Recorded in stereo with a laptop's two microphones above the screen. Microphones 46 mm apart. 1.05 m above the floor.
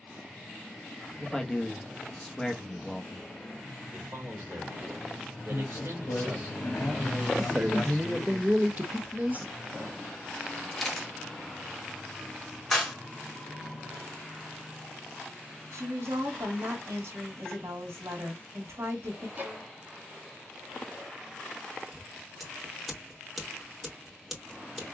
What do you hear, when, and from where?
1.2 s a man speaking: 10° left (ahead or behind), 1.0 m
3.9 s a man speaking: 55° right (ahead or behind), 1.3 m
5.5 s a man speaking: 50° left (ahead or behind), 2.5 m
7.4 s a man speaking: 35° right (ahead or behind), 0.5 m
10.8 s a camera shutter: 5° left (ahead or behind), 1.4 m
12.7 s a clap: 5° left (ahead or behind), 2.5 m
15.7 s a woman speaking: 75° right (ahead or behind), 1.9 m
19.4 s a violin: 35° right (ahead or behind), 2 m
21.9 s scissors: centre (ahead or behind), 2.5 m